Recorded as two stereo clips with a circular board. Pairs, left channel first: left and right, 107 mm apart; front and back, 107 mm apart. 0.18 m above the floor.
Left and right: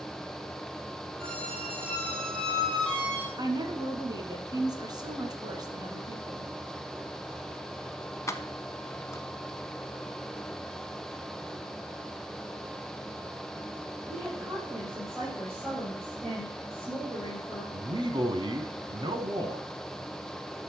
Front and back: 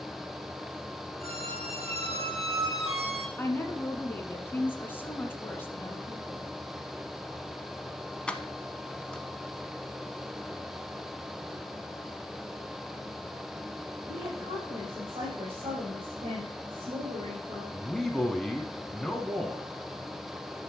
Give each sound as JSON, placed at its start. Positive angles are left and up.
{"t": 1.2, "sound": "a squeak", "azimuth_deg": 175, "distance_m": 2.5}
{"t": 3.4, "sound": "a woman speaking", "azimuth_deg": -60, "distance_m": 1.8}
{"t": 8.3, "sound": "keys jangling", "azimuth_deg": 70, "distance_m": 0.7}
{"t": 14.1, "sound": "a woman speaking", "azimuth_deg": -160, "distance_m": 5.5}
{"t": 17.7, "sound": "a man speaking", "azimuth_deg": -85, "distance_m": 1.4}